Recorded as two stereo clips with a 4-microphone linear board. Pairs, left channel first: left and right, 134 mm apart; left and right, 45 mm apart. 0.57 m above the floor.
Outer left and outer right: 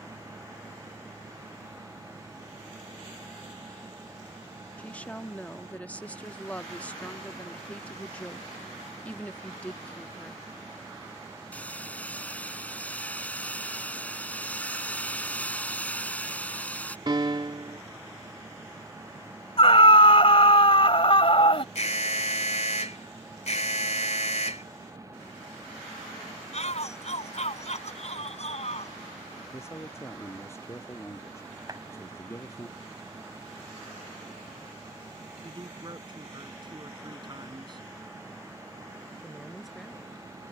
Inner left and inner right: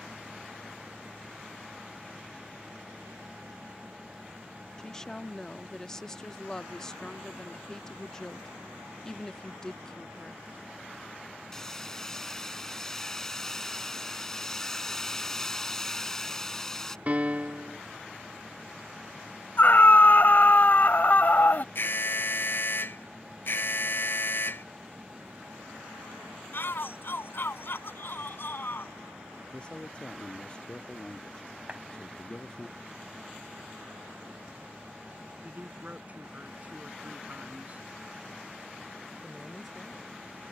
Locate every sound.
4.8 s a woman speaking: 10° left (ahead or behind)
11.5 s hammering: 10° left (ahead or behind)
17.1 s a piano: 40° right (ahead or behind)
19.6 s a scream: 50° left (ahead or behind)
21.8 s an alarm: 65° left (ahead or behind)
26.5 s a shout: 60° left (ahead or behind)
29.5 s a man speaking: 20° left (ahead or behind)
31.7 s a clap: 30° right (ahead or behind)
35.4 s a man speaking: 35° right (ahead or behind)
39.2 s a woman speaking: centre (ahead or behind)